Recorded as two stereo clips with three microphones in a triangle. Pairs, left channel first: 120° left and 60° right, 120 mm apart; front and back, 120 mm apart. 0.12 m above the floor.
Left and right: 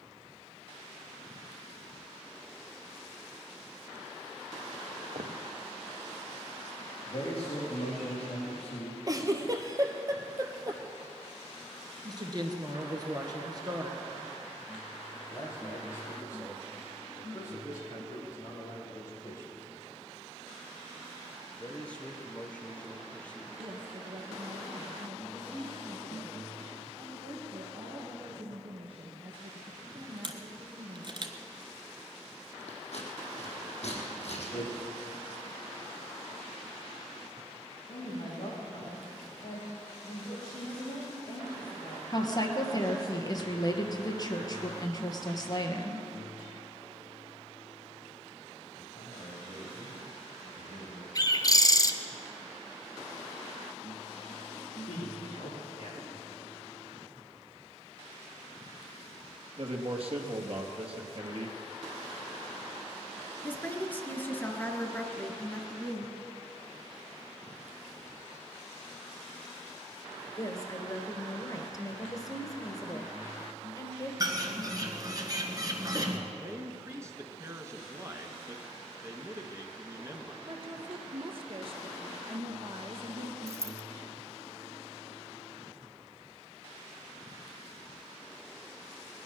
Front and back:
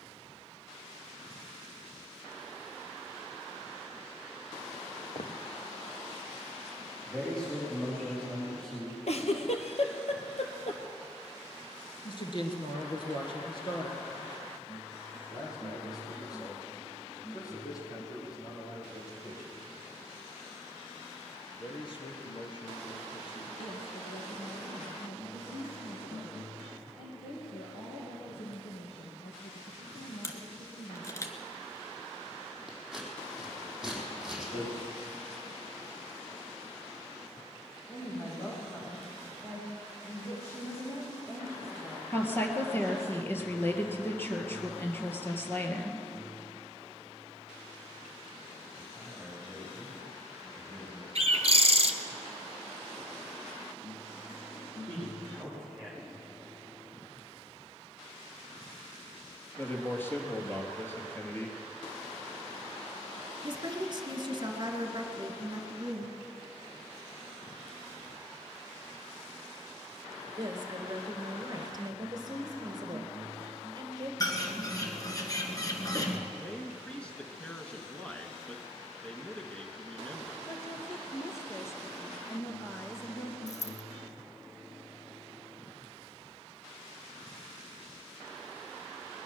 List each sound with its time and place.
5.2 s footsteps: 45° right, 1.3 m
7.0 s a man speaking: 85° left, 5 m
9.1 s a giggle: 5° right, 1.4 m
12.1 s a woman speaking: 25° right, 2 m
15.3 s a man speaking: 55° left, 5 m
21.5 s a man speaking: 40° left, 3 m
23.6 s a woman speaking: 20° right, 3.5 m
30.2 s a camera shutter: 55° right, 1.2 m
32.7 s scissors: 95° left, 4 m
34.5 s hammering: 60° left, 7.5 m
37.9 s a woman speaking: 65° left, 7 m
42.1 s a woman speaking: 65° left, 2 m
48.8 s a man speaking: 105° left, 5 m
51.1 s a bird: 170° left, 1.1 m
54.9 s a man speaking: 80° left, 7 m
59.6 s a man speaking: 70° right, 2.5 m
63.4 s a woman speaking: 175° right, 1.6 m
70.4 s a woman speaking: 155° left, 1.5 m
74.2 s a bird: 30° right, 1.8 m
76.3 s a man speaking: 65° right, 1.4 m
80.5 s a woman speaking: 60° right, 1.8 m
83.5 s a dropped coin: 5° left, 1.3 m